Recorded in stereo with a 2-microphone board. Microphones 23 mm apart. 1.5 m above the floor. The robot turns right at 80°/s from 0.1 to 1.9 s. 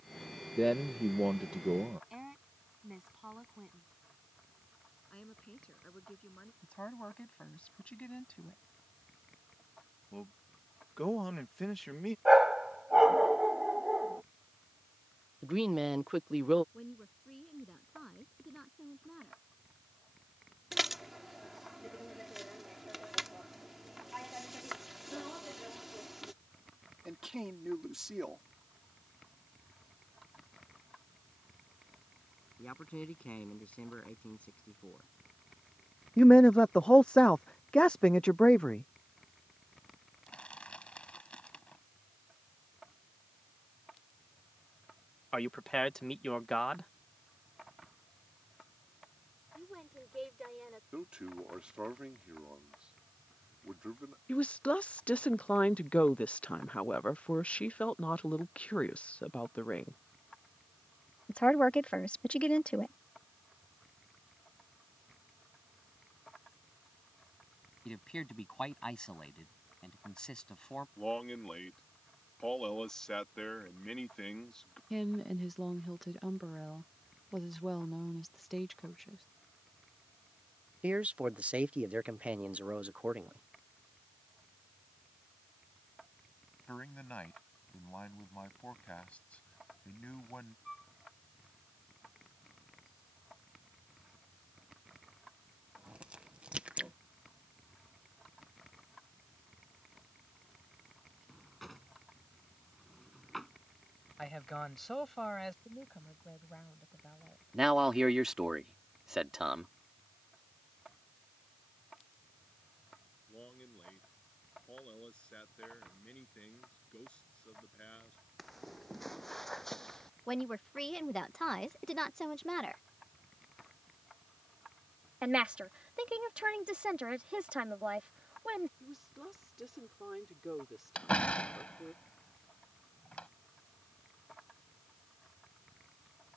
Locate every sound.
0.6 s a man speaking: 150° left; by 2.0 s 100° right
2.1 s a woman speaking: 20° right (ahead or behind)
5.1 s a woman speaking: 50° left (ahead or behind)
6.6 s a woman speaking: 65° left (ahead or behind)
10.1 s a man speaking: 5° left (ahead or behind)
12.2 s a dog barking: 30° right (ahead or behind)
15.4 s a woman speaking: 20° right (ahead or behind)
16.7 s a woman speaking: 15° left (ahead or behind)
20.7 s dishes clattering: 10° right (ahead or behind)
27.1 s a woman speaking: 20° right (ahead or behind)
32.6 s a man speaking: 85° left
36.2 s a man speaking: 60° left (ahead or behind)
40.3 s crushing: 65° left (ahead or behind)
45.3 s a man speaking: 25° left (ahead or behind)
49.5 s a woman speaking: 5° right (ahead or behind)
50.9 s a man speaking: 55° right (ahead or behind)
54.3 s a woman speaking: 85° left
61.3 s a woman speaking: 65° left (ahead or behind)
67.8 s a man speaking: 35° left (ahead or behind)
71.0 s a man speaking: 25° left (ahead or behind)
74.9 s a woman speaking: centre (ahead or behind)
80.8 s a man speaking: 80° right
86.7 s a man speaking: 90° left
90.7 s a flute: 10° left (ahead or behind)
95.8 s a crack: 65° right (ahead or behind)
101.3 s a drawer: centre (ahead or behind)
104.2 s a man speaking: 10° left (ahead or behind)
105.7 s a woman speaking: 40° left (ahead or behind)
107.5 s a man speaking: 25° right (ahead or behind)
113.3 s a man speaking: 60° left (ahead or behind)
118.4 s footsteps: 5° left (ahead or behind); by 120.1 s 25° left (ahead or behind)
120.3 s a woman speaking: 20° left (ahead or behind)
125.2 s a woman speaking: 60° right (ahead or behind)
128.8 s a woman speaking: 15° right (ahead or behind)
130.9 s a door slam: 65° left (ahead or behind)